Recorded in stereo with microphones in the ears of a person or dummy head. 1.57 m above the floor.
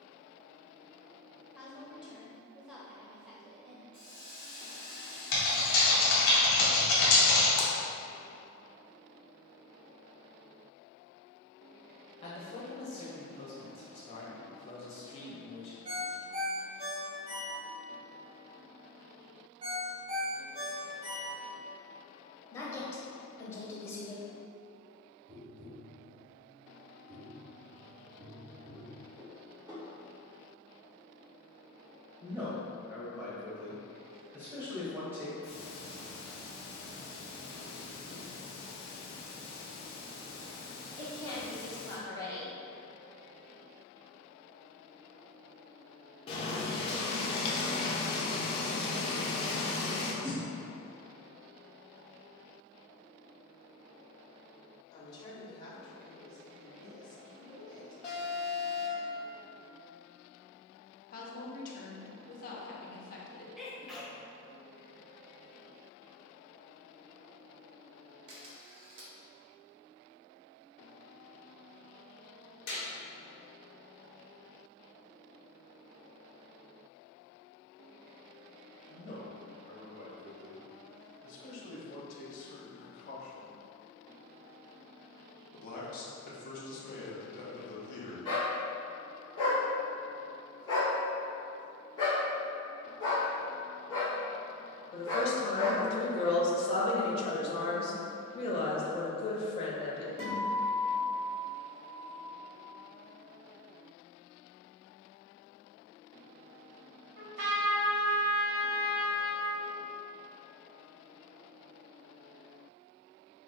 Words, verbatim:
At the foot of a certain postmaster's garden flows a stream in which not yet, objected the suitor. No, I replied quickly, especially if one takes. It can't be six o'clock already. I'm returning to half a train is this. Oswald returned without having affected it. No, I replied quickly, especially if one takes certain precaution. The blacks, at first dismayed at the death of their leader, for the first time, the three girls, sobbing in each other's arms, realized what a good friend had been.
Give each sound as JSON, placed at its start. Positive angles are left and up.
{"t": 1.6, "sound": "a woman speaking", "side_deg": -5, "distance_m": 0.9}
{"t": 3.9, "sound": "a hiss", "side_deg": -30, "distance_m": 0.9}
{"t": 5.3, "sound": "typing on a keyboard", "side_deg": 65, "distance_m": 1.8}
{"t": 7.6, "sound": "a splash", "side_deg": 25, "distance_m": 0.5}
{"t": 12.2, "sound": "a man speaking", "side_deg": 25, "distance_m": 1.0}
{"t": 15.8, "sound": "a ringtone", "side_deg": -35, "distance_m": 1.4}
{"t": 22.5, "sound": "a woman speaking", "side_deg": 20, "distance_m": 1.3}
{"t": 25.3, "sound": "tapping", "side_deg": -45, "distance_m": 1.1}
{"t": 29.2, "sound": "dishes clattering", "side_deg": -10, "distance_m": 2.0}
{"t": 32.2, "sound": "a man speaking", "side_deg": -15, "distance_m": 1.6}
{"t": 35.4, "sound": "ticking", "side_deg": 30, "distance_m": 0.7}
{"t": 41.0, "sound": "a woman speaking", "side_deg": 15, "distance_m": 1.3}
{"t": 46.3, "sound": "boiling", "side_deg": 40, "distance_m": 0.9}
{"t": 50.2, "sound": "a whoosh", "side_deg": -15, "distance_m": 1.6}
{"t": 54.9, "sound": "a woman speaking", "side_deg": 35, "distance_m": 1.3}
{"t": 58.0, "sound": "an alarm", "side_deg": 40, "distance_m": 1.4}
{"t": 61.1, "sound": "a woman speaking", "side_deg": 55, "distance_m": 1.0}
{"t": 63.6, "sound": "a sneeze", "side_deg": 5, "distance_m": 1.0}
{"t": 68.3, "sound": "a camera shutter", "side_deg": -70, "distance_m": 0.7}
{"t": 72.7, "sound": "a clap", "side_deg": 65, "distance_m": 1.5}
{"t": 78.9, "sound": "a man speaking", "side_deg": 55, "distance_m": 1.3}
{"t": 85.5, "sound": "a man speaking", "side_deg": 60, "distance_m": 1.0}
{"t": 88.2, "sound": "a dog barking", "side_deg": 25, "distance_m": 1.8}
{"t": 94.9, "sound": "a woman speaking", "side_deg": 40, "distance_m": 0.9}
{"t": 100.2, "sound": "a guitar", "side_deg": -40, "distance_m": 1.0}
{"t": 107.2, "sound": "a trumpet", "side_deg": -60, "distance_m": 1.5}